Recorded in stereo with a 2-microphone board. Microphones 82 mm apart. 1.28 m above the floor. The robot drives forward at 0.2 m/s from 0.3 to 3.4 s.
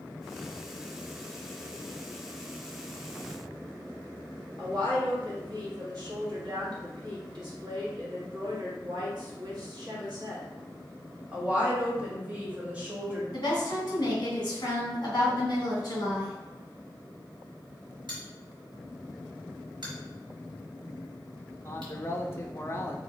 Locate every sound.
4.6 s a woman speaking: 55° right (ahead or behind), 1.9 m
11.3 s a woman speaking: 15° right (ahead or behind), 1.2 m
13.3 s a woman speaking: 55° left (ahead or behind), 2.5 m
18.1 s a bell: 70° right (ahead or behind), 2.5 m
21.6 s a man speaking: 30° left (ahead or behind), 0.7 m